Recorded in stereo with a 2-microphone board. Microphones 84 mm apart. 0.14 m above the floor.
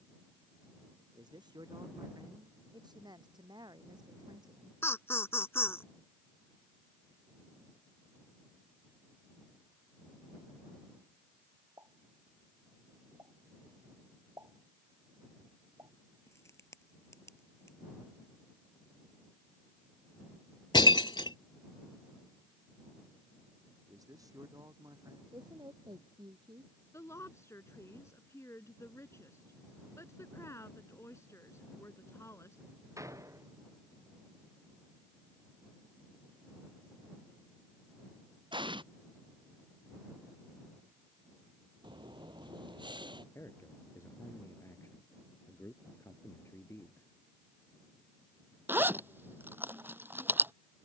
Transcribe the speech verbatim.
Is this your dog, my friend? If she meant to marry Mister Clinton. Ha ha ha ha! Is this your dog, my friend? Isn't it a cutie? The lobster trees appeared the richest, but the crab and oysters were the tallest. Character is a homely action, a group of complementary deeds.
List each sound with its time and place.
1.1 s a man speaking: 60° right (ahead or behind)
2.7 s a woman speaking: 60° right (ahead or behind)
4.8 s laughter: 30° left (ahead or behind)
11.8 s a pop: 45° right (ahead or behind)
16.3 s a crack: 35° left (ahead or behind)
20.7 s breaking glass: 70° left (ahead or behind)
23.9 s a man speaking: 45° right (ahead or behind)
25.3 s a woman speaking: 60° right (ahead or behind)
26.9 s a woman speaking: 35° left (ahead or behind)
33.0 s a door slam: 40° right (ahead or behind)
38.5 s an explosion: 80° right
41.8 s breathing: 70° right (ahead or behind)
43.4 s a man speaking: 35° left (ahead or behind)
48.7 s a zipper: 25° right (ahead or behind)